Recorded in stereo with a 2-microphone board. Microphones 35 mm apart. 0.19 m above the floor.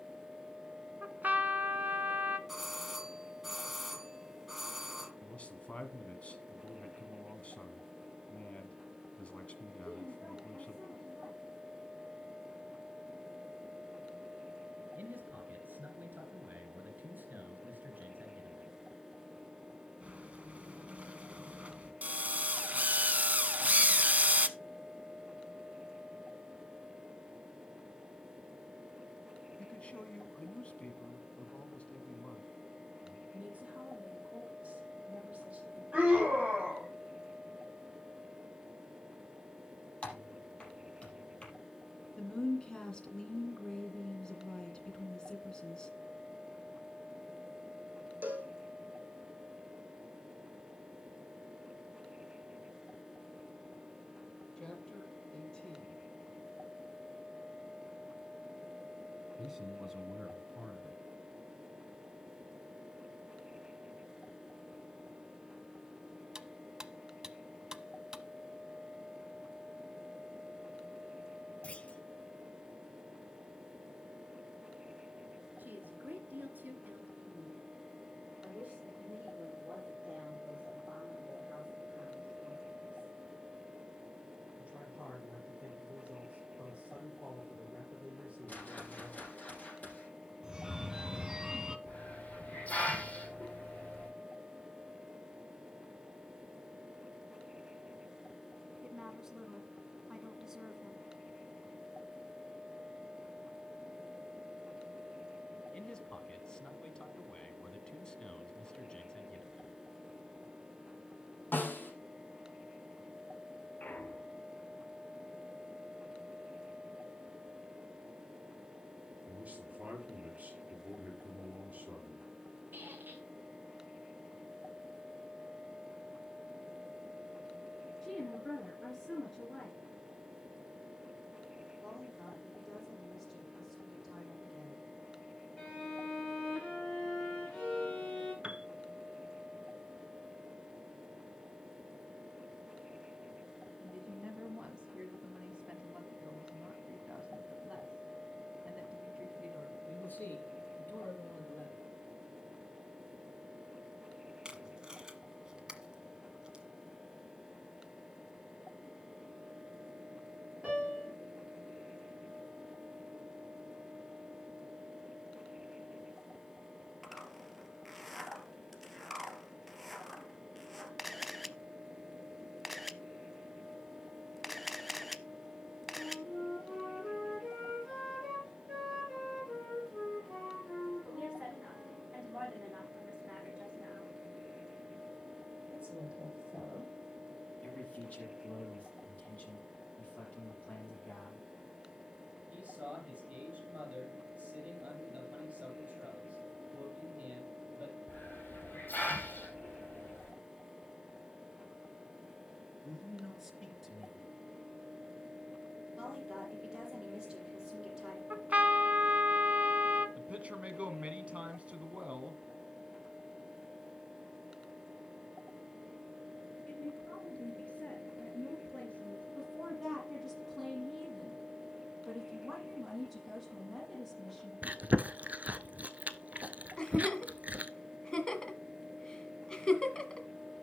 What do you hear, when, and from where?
1.0 s a trumpet: 50° right (ahead or behind), 1.0 m
2.5 s a doorbell: 5° right (ahead or behind), 1.8 m
5.2 s a man speaking: 40° left (ahead or behind), 1.7 m
9.8 s a woman speaking: 5° right (ahead or behind), 6.5 m
14.9 s a man speaking: 60° right (ahead or behind), 2.5 m
20.0 s breathing: 35° right (ahead or behind), 1.9 m
22.0 s a drill: 50° right (ahead or behind), 0.7 m
29.6 s a man speaking: 35° left (ahead or behind), 1.2 m
33.3 s a woman speaking: 35° right (ahead or behind), 5.5 m
35.9 s a scream: 40° right (ahead or behind), 7.5 m
40.0 s typing on a keyboard: 35° left (ahead or behind), 4.5 m
42.2 s a woman speaking: 25° left (ahead or behind), 2 m
48.2 s a cowbell: 55° right (ahead or behind), 1.6 m
54.6 s a man speaking: 20° left (ahead or behind), 5 m
59.4 s a man speaking: 5° right (ahead or behind), 2.0 m
66.3 s cutlery clinking: 20° right (ahead or behind), 0.6 m
71.6 s a clunk: 40° left (ahead or behind), 0.6 m
75.6 s a woman speaking: 55° right (ahead or behind), 2.5 m
78.4 s a woman speaking: 35° right (ahead or behind), 6 m
84.6 s a man speaking: 40° right (ahead or behind), 8 m
88.5 s a whoosh: 50° left (ahead or behind), 5.5 m
90.4 s a phone ringing: 20° right (ahead or behind), 0.9 m
91.9 s a hiss: 45° left (ahead or behind), 3 m
98.8 s a woman speaking: 15° right (ahead or behind), 1.4 m
105.7 s a man speaking: 25° left (ahead or behind), 1.4 m
111.5 s a snare drum: 70° left (ahead or behind), 3 m
113.8 s a clunk: 55° left (ahead or behind), 1.2 m
119.3 s a man speaking: 40° right (ahead or behind), 4.5 m
122.7 s a squeak: 65° right (ahead or behind), 1.4 m
128.0 s a woman speaking: 5° left (ahead or behind), 2.5 m
131.8 s a woman speaking: 15° right (ahead or behind), 8.5 m
135.6 s a violin: 25° left (ahead or behind), 4.5 m
138.4 s a piano: 30° right (ahead or behind), 0.7 m
143.8 s a woman speaking: 30° right (ahead or behind), 1.2 m
149.9 s a man speaking: 60° left (ahead or behind), 4 m
154.4 s tape being pulled: 25° right (ahead or behind), 1.5 m
160.6 s a piano: 25° right (ahead or behind), 7 m
167.0 s a zipper: centre (ahead or behind), 1.7 m
171.0 s a camera shutter: centre (ahead or behind), 0.6 m
175.9 s a flute: centre (ahead or behind), 7 m
181.0 s a woman speaking: 25° right (ahead or behind), 9.5 m
185.7 s a woman speaking: 40° right (ahead or behind), 9.5 m
187.6 s a man speaking: 45° left (ahead or behind), 5.5 m
192.5 s a man speaking: 40° right (ahead or behind), 6 m
198.1 s a hiss: 70° left (ahead or behind), 4.5 m
202.8 s a man speaking: 5° right (ahead or behind), 3 m
206.0 s a woman speaking: 20° right (ahead or behind), 7 m
208.3 s a trumpet: 45° right (ahead or behind), 0.8 m
210.2 s a man speaking: 40° right (ahead or behind), 1.4 m
216.7 s a woman speaking: 40° left (ahead or behind), 3.5 m
219.3 s a woman speaking: 5° right (ahead or behind), 6 m
224.6 s chewing: 50° right (ahead or behind), 0.7 m
226.8 s a giggle: 25° left (ahead or behind), 1.6 m